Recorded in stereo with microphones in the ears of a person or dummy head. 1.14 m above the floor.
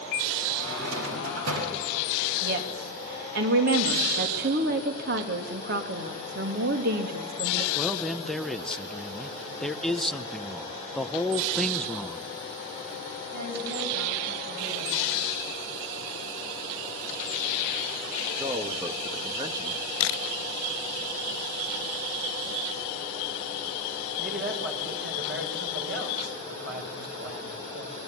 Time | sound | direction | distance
0.6 | a drawer | 80° right | 4.5 m
2.4 | a woman speaking | 55° right (ahead or behind) | 2.0 m
7.8 | a man speaking | centre (ahead or behind) | 0.8 m
13.3 | a woman speaking | 65° right (ahead or behind) | 7 m
18.4 | a man speaking | 25° right (ahead or behind) | 1.6 m
20.0 | a camera shutter | 65° left (ahead or behind) | 0.7 m
24.2 | a man speaking | 55° right (ahead or behind) | 5 m